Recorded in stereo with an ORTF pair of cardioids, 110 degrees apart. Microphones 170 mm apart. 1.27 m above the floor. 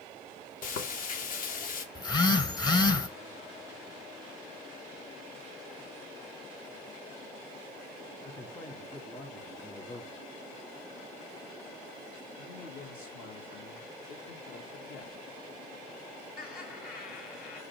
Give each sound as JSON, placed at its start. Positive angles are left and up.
{"t": 0.6, "sound": "frying", "azimuth_deg": 55, "distance_m": 1.4}
{"t": 1.9, "sound": "a phone buzzing", "azimuth_deg": 25, "distance_m": 1.2}
{"t": 8.2, "sound": "a man speaking", "azimuth_deg": 30, "distance_m": 2.5}
{"t": 12.4, "sound": "a man speaking", "azimuth_deg": 65, "distance_m": 3.0}
{"t": 16.4, "sound": "laughter", "azimuth_deg": 65, "distance_m": 3.5}